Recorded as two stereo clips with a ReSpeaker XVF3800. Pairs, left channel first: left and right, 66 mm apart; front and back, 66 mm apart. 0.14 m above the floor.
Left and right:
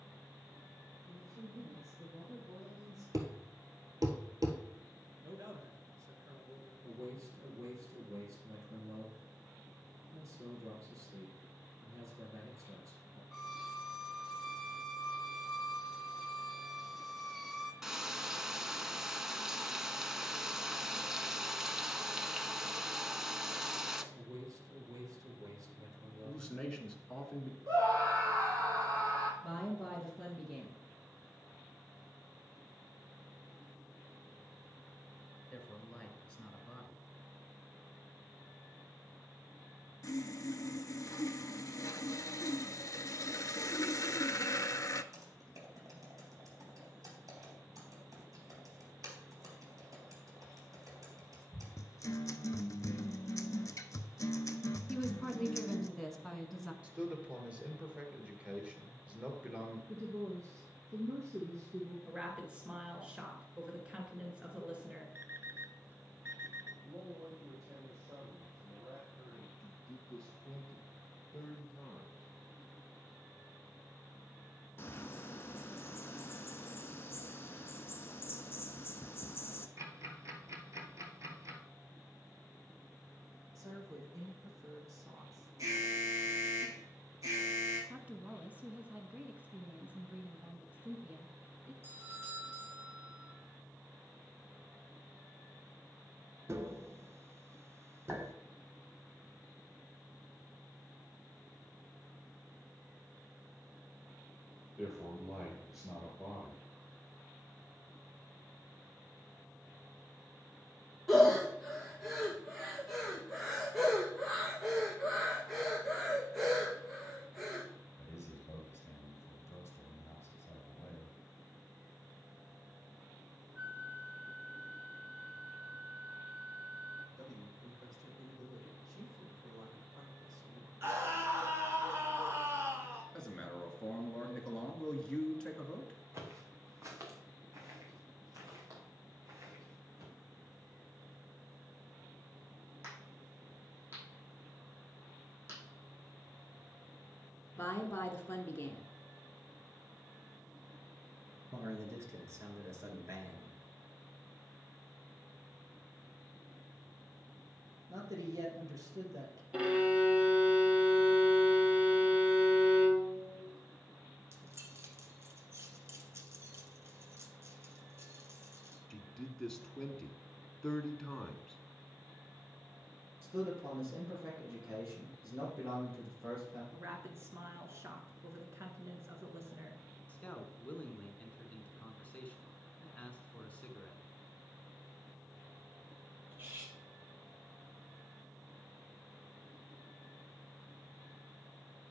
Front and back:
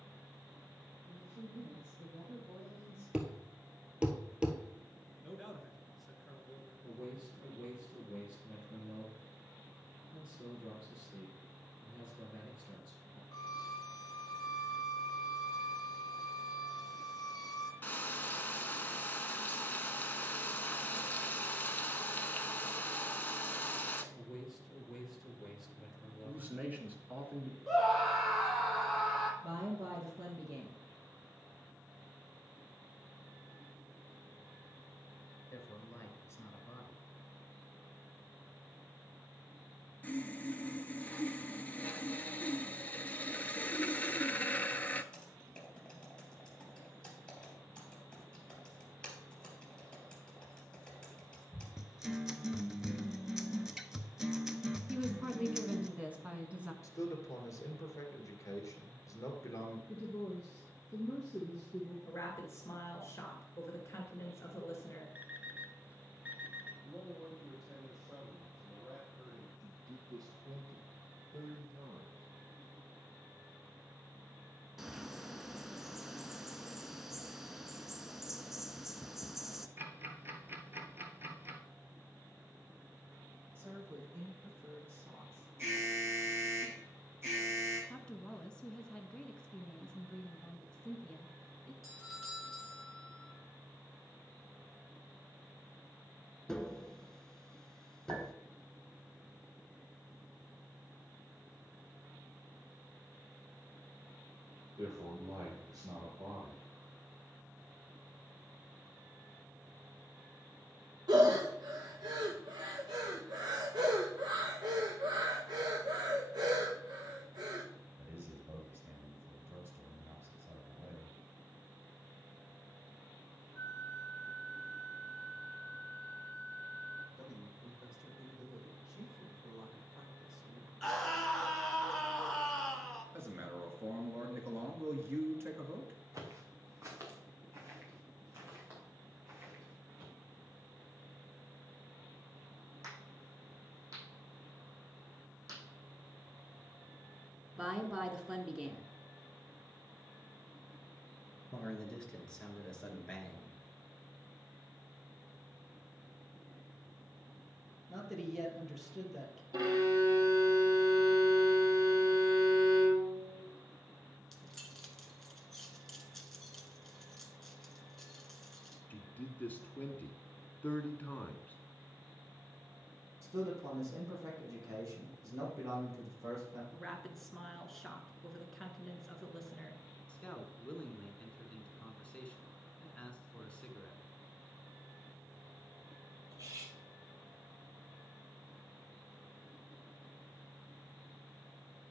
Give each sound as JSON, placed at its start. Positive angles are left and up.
{"t": 1.1, "sound": "a woman speaking", "azimuth_deg": -120, "distance_m": 4.0}
{"t": 3.1, "sound": "a thud", "azimuth_deg": -105, "distance_m": 1.4}
{"t": 5.2, "sound": "a man speaking", "azimuth_deg": -90, "distance_m": 2.5}
{"t": 6.8, "sound": "a man speaking", "azimuth_deg": -105, "distance_m": 3.5}
{"t": 13.3, "sound": "a violin", "azimuth_deg": -5, "distance_m": 1.3}
{"t": 17.8, "sound": "frying", "azimuth_deg": -20, "distance_m": 0.8}
{"t": 24.1, "sound": "a man speaking", "azimuth_deg": -90, "distance_m": 3.5}
{"t": 26.2, "sound": "a man speaking", "azimuth_deg": 155, "distance_m": 1.9}
{"t": 27.7, "sound": "a scream", "azimuth_deg": -90, "distance_m": 3.5}
{"t": 29.4, "sound": "a woman speaking", "azimuth_deg": 180, "distance_m": 2.5}
{"t": 35.5, "sound": "a man speaking", "azimuth_deg": 15, "distance_m": 1.4}
{"t": 40.0, "sound": "sawing", "azimuth_deg": 65, "distance_m": 0.5}
{"t": 45.1, "sound": "typing on a keyboard", "azimuth_deg": -75, "distance_m": 3.5}
{"t": 51.8, "sound": "a guitar", "azimuth_deg": 105, "distance_m": 0.7}
{"t": 54.9, "sound": "a woman speaking", "azimuth_deg": 165, "distance_m": 1.3}
{"t": 56.8, "sound": "a man speaking", "azimuth_deg": -25, "distance_m": 2.0}
{"t": 59.9, "sound": "a woman speaking", "azimuth_deg": -75, "distance_m": 1.8}
{"t": 62.0, "sound": "a woman speaking", "azimuth_deg": -25, "distance_m": 2.5}
{"t": 65.2, "sound": "an alarm clock", "azimuth_deg": -115, "distance_m": 0.9}
{"t": 66.8, "sound": "a man speaking", "azimuth_deg": -95, "distance_m": 4.5}
{"t": 69.6, "sound": "a man speaking", "azimuth_deg": 175, "distance_m": 2.0}
{"t": 74.8, "sound": "a bird", "azimuth_deg": 105, "distance_m": 0.7}
{"t": 79.8, "sound": "ticking", "azimuth_deg": -125, "distance_m": 1.2}
{"t": 83.5, "sound": "a woman speaking", "azimuth_deg": -125, "distance_m": 5.5}
{"t": 85.6, "sound": "an alarm", "azimuth_deg": -125, "distance_m": 5.5}
{"t": 87.9, "sound": "a woman speaking", "azimuth_deg": -60, "distance_m": 1.1}
{"t": 91.8, "sound": "a doorbell", "azimuth_deg": -85, "distance_m": 2.5}
{"t": 96.5, "sound": "tapping", "azimuth_deg": -75, "distance_m": 0.7}
{"t": 98.1, "sound": "a clink", "azimuth_deg": -170, "distance_m": 3.5}
{"t": 104.8, "sound": "a man speaking", "azimuth_deg": -165, "distance_m": 3.5}
{"t": 111.1, "sound": "breathing", "azimuth_deg": 180, "distance_m": 2.0}
{"t": 118.0, "sound": "a man speaking", "azimuth_deg": 135, "distance_m": 3.0}
{"t": 123.5, "sound": "a flute", "azimuth_deg": -40, "distance_m": 1.7}
{"t": 127.2, "sound": "a man speaking", "azimuth_deg": -105, "distance_m": 6.0}
{"t": 130.8, "sound": "a scream", "azimuth_deg": -80, "distance_m": 1.7}
{"t": 133.1, "sound": "a man speaking", "azimuth_deg": 160, "distance_m": 1.8}
{"t": 136.1, "sound": "footsteps", "azimuth_deg": -135, "distance_m": 2.5}
{"t": 142.8, "sound": "a crack", "azimuth_deg": -140, "distance_m": 5.5}
{"t": 147.6, "sound": "a woman speaking", "azimuth_deg": 115, "distance_m": 1.3}
{"t": 151.5, "sound": "a man speaking", "azimuth_deg": -70, "distance_m": 1.9}
{"t": 157.9, "sound": "a man speaking", "azimuth_deg": -90, "distance_m": 3.0}
{"t": 159.5, "sound": "a violin", "azimuth_deg": -160, "distance_m": 1.8}
{"t": 164.3, "sound": "keys jangling", "azimuth_deg": -80, "distance_m": 1.3}
{"t": 168.9, "sound": "a man speaking", "azimuth_deg": 20, "distance_m": 1.1}
{"t": 173.2, "sound": "a man speaking", "azimuth_deg": -140, "distance_m": 3.5}
{"t": 176.7, "sound": "a woman speaking", "azimuth_deg": -80, "distance_m": 1.8}
{"t": 180.1, "sound": "a man speaking", "azimuth_deg": 50, "distance_m": 1.2}
{"t": 186.3, "sound": "cutlery clinking", "azimuth_deg": -145, "distance_m": 2.5}